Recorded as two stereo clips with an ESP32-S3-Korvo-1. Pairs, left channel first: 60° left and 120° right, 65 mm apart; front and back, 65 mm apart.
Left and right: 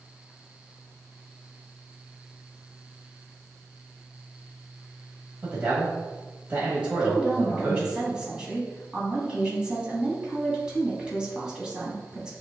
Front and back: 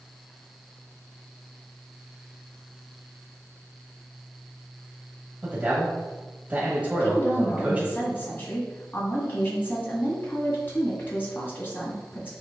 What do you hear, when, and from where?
5.4 s a man speaking: 160° right, 1.0 m
7.0 s a woman speaking: 45° right, 1.5 m